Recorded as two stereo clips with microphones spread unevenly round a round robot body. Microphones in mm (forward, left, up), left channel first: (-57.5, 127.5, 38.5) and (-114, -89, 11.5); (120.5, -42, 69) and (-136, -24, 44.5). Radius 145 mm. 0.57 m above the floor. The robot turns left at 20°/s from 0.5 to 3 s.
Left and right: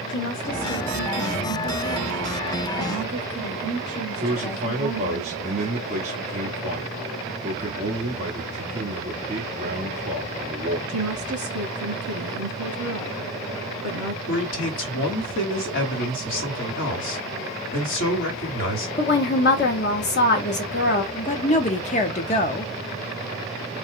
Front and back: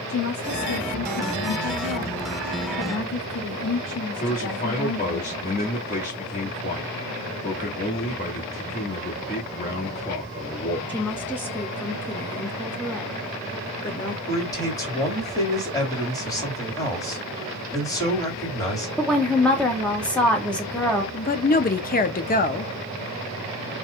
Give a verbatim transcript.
Occurs a final buzz, and then the place became quiet, broken only by the ticking of a big round clock on the wall. You must escape from King and Pantalone. But not where he takes one thing as evidence of something else, and so recognized. But when her mother-in-law saw it was a girl. But nobody cared to go.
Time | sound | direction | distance
0.1 | a woman speaking | 20° left | 1.9 m
4.2 | a man speaking | 55° right | 1.6 m
10.9 | a woman speaking | 90° right | 2.5 m
14.3 | a man speaking | 75° left | 1.8 m
19.0 | a woman speaking | 85° left | 1.4 m
21.1 | a woman speaking | 30° left | 0.7 m